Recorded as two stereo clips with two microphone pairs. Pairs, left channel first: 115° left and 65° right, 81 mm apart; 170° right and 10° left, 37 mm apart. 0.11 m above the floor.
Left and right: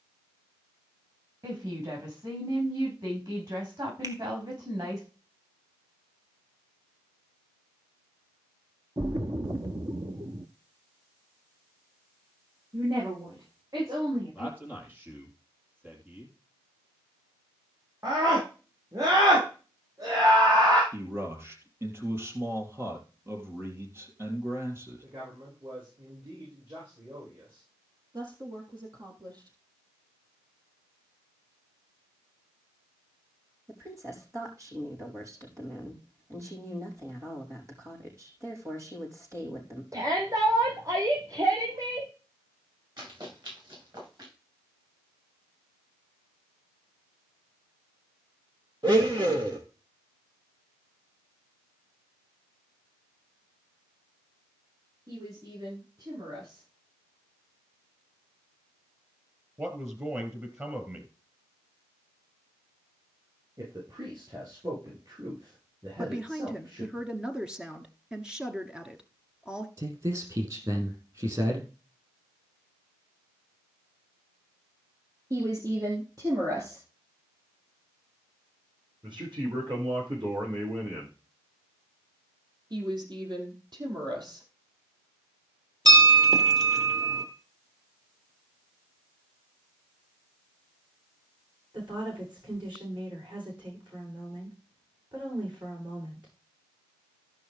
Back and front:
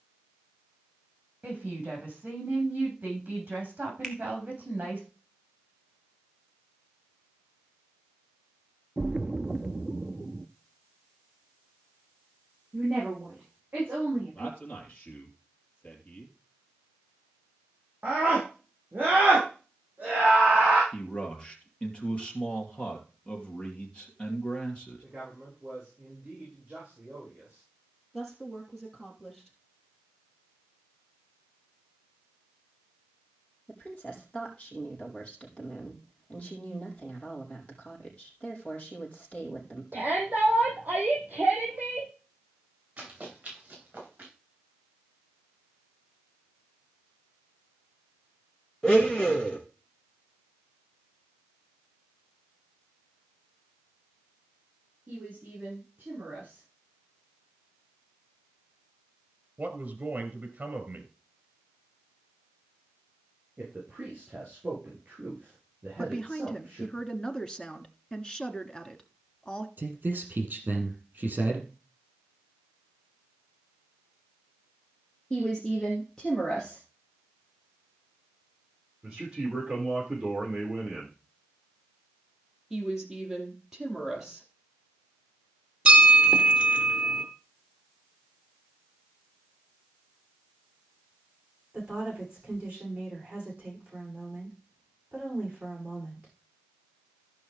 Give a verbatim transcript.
If you'd ever seen him, you'd think he dressed up in velvet and lace. You never would. It's only a That's a nice shoe, said he. Ah! Ah! Ah! He rushed into a small hut of reeds and grasses. The government was indeed justly odious. Thus the work was accomplished. The princess thought she knew the worst of the moon, and she knew nothing at all about the cottage. Therefore she would stay with them. Ten dollars? Are you kidding me? He was even timorous. What was going to become of me? If the priest has spoken truth, the head But behind him should... he heard another sound, and shuddered at it. All Take this peach, then, she said. He was even timorous. Mister Teeberk unlocked the door, and they went in. He was even timorous. The thought of its condition made her hesitate for a moment, but only for a moment.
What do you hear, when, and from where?
1.4 s a woman speaking: 35° right, 6.5 m
4.0 s a finger snap: 90° right, 2.0 m
9.0 s a splash: 60° right, 0.7 m
12.7 s a woman speaking: 25° right, 8.5 m
14.3 s a man speaking: 130° right, 3 m
18.0 s a scream: 25° right, 7.5 m
20.9 s a man speaking: 115° right, 3 m
25.0 s a man speaking: 50° right, 9 m
28.1 s a woman speaking: 85° right, 3 m
33.7 s a woman speaking: 115° right, 4.5 m
39.9 s a shout: 20° right, 6.5 m
43.0 s running footsteps: 45° right, 10 m; by 44.3 s 40° right, 10 m
48.8 s a blender: 95° right, 2.5 m
55.1 s a woman speaking: 30° right, 10 m
59.6 s a man speaking: 25° right, 1.8 m
63.6 s a man speaking: 25° right, 8 m
66.0 s a woman speaking: 130° right, 1.1 m
69.8 s a man speaking: 25° right, 4 m
75.3 s a woman speaking: 95° right, 2.5 m
79.0 s a man speaking: 55° right, 7 m
82.7 s a woman speaking: 65° right, 3.5 m
85.8 s a bell: 45° right, 2.0 m
91.7 s a woman speaking: 55° right, 8.5 m